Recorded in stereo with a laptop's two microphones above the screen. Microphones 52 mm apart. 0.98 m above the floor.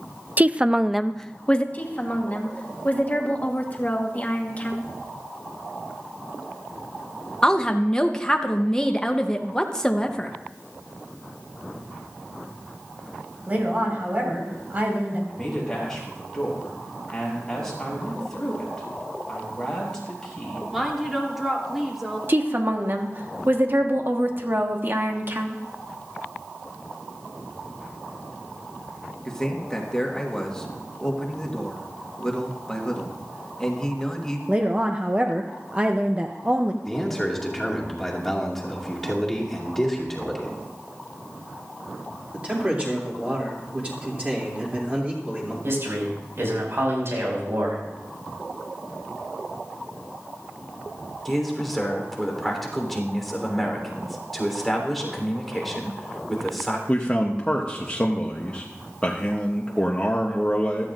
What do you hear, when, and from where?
0.4 s a woman speaking: 35° right (ahead or behind), 0.5 m; by 1.6 s 20° left (ahead or behind), 0.8 m
1.7 s a woman speaking: 30° left (ahead or behind), 1.3 m
7.4 s a woman speaking: 15° left (ahead or behind), 0.8 m
13.5 s a woman speaking: 35° right (ahead or behind), 5 m
15.3 s a man speaking: 10° left (ahead or behind), 7 m
20.7 s a woman speaking: 5° right (ahead or behind), 3 m
22.3 s a woman speaking: 45° right (ahead or behind), 1.4 m
29.2 s a man speaking: 10° left (ahead or behind), 1.4 m
34.5 s a woman speaking: 25° right (ahead or behind), 0.6 m
36.8 s a man speaking: 5° left (ahead or behind), 2 m
42.3 s a man speaking: 25° right (ahead or behind), 3 m
45.6 s a man speaking: 55° right (ahead or behind), 6 m
51.2 s a man speaking: 5° left (ahead or behind), 3.5 m
56.9 s a man speaking: 20° left (ahead or behind), 0.8 m